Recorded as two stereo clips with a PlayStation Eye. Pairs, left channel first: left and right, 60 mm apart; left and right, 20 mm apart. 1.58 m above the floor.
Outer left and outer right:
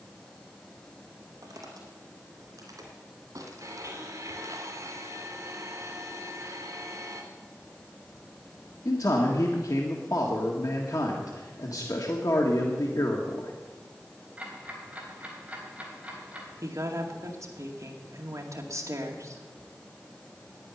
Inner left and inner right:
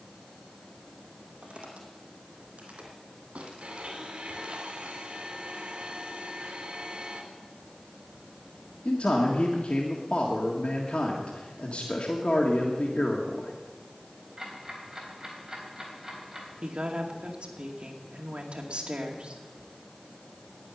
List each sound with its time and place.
1.4 s footsteps: 70° right (ahead or behind), 4.5 m; by 4.6 s 55° right (ahead or behind), 2.5 m
3.6 s a blender: 60° right (ahead or behind), 2.5 m
8.8 s a man speaking: 70° left (ahead or behind), 1.7 m
14.4 s ticking: 20° right (ahead or behind), 3.5 m
16.6 s a woman speaking: 60° right (ahead or behind), 2 m